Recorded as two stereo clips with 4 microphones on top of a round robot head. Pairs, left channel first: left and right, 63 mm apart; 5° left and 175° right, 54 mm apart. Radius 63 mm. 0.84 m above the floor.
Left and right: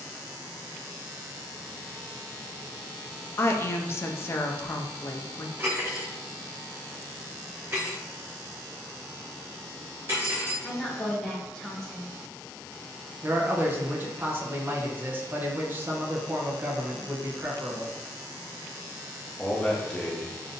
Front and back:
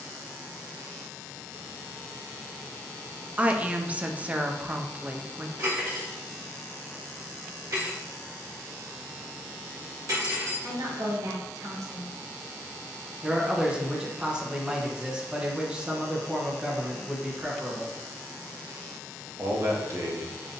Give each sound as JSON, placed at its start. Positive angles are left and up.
{"t": 3.4, "sound": "a woman speaking", "azimuth_deg": 125, "distance_m": 0.6}
{"t": 5.6, "sound": "cutlery clinking", "azimuth_deg": -150, "distance_m": 2.0}
{"t": 10.6, "sound": "a woman speaking", "azimuth_deg": 170, "distance_m": 1.5}
{"t": 13.2, "sound": "a man speaking", "azimuth_deg": -115, "distance_m": 0.8}
{"t": 19.4, "sound": "a man speaking", "azimuth_deg": 165, "distance_m": 0.9}